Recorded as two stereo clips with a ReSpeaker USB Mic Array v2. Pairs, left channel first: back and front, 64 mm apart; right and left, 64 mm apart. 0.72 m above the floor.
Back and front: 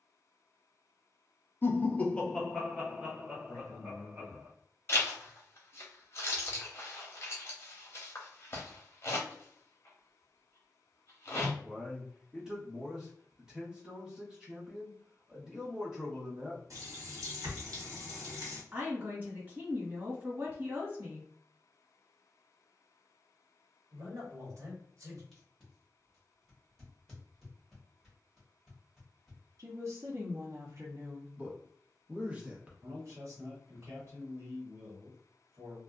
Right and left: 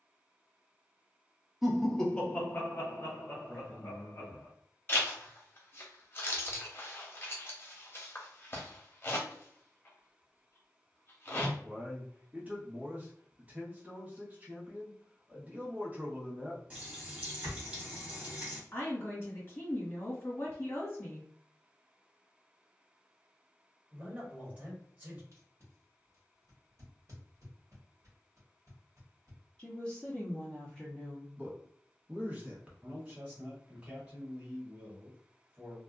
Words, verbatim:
Why, it took Morris, the ten stone six champion, a deal more trouble than that. I am going to the king, you know, for what he owes me. Run up, Walter. She was sitting one afternoon. But where is that? Colonel Chestnut and Captain Lee will, for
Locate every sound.
1.6 s laughter: 170° left, 0.7 m; by 4.5 s 55° right, 1.3 m
3.5 s a man speaking: 160° right, 1.2 m
4.9 s a zipper: 140° right, 0.8 m
11.6 s a man speaking: 60° left, 1.0 m
16.7 s a running tap: 20° left, 1.6 m
18.7 s a woman speaking: 55° right, 1.6 m
23.9 s a man speaking: 25° left, 1.4 m
25.3 s tape being pulled: 90° left, 1.3 m
29.6 s a woman speaking: 20° right, 0.8 m
31.4 s a man speaking: 45° left, 0.9 m
32.8 s a man speaking: 20° left, 1.5 m